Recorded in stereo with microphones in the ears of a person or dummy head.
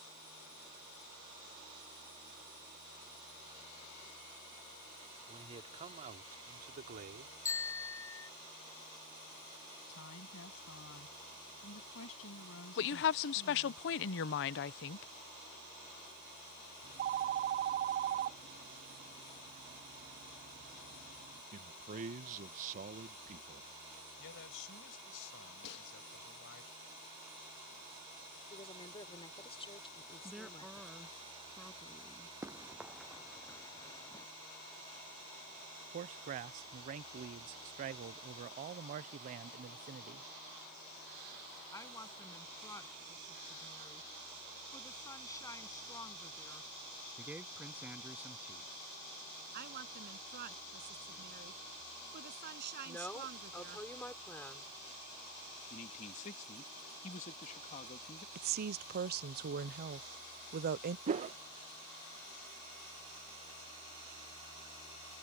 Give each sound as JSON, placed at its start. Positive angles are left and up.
{"t": 5.3, "sound": "a man speaking", "side_deg": -30}
{"t": 7.5, "sound": "a bicycle bell", "side_deg": 20}
{"t": 9.9, "sound": "a woman speaking", "side_deg": 85}
{"t": 12.8, "sound": "a woman speaking", "side_deg": 65}
{"t": 16.8, "sound": "a phone ringing", "side_deg": -45}
{"t": 21.5, "sound": "a man speaking", "side_deg": -45}
{"t": 24.2, "sound": "a man speaking", "side_deg": 75}
{"t": 25.6, "sound": "a gunshot", "side_deg": 65}
{"t": 28.5, "sound": "a woman speaking", "side_deg": 30}
{"t": 30.2, "sound": "a woman speaking", "side_deg": 0}
{"t": 32.4, "sound": "running footsteps", "side_deg": -15}
{"t": 35.9, "sound": "a man speaking", "side_deg": -40}
{"t": 41.7, "sound": "a woman speaking", "side_deg": 15}
{"t": 47.2, "sound": "a man speaking", "side_deg": -10}
{"t": 49.5, "sound": "a woman speaking", "side_deg": -55}
{"t": 52.9, "sound": "a woman speaking", "side_deg": 10}
{"t": 55.7, "sound": "a man speaking", "side_deg": 40}
{"t": 58.4, "sound": "a woman speaking", "side_deg": -50}
{"t": 61.1, "sound": "a whoosh", "side_deg": -40}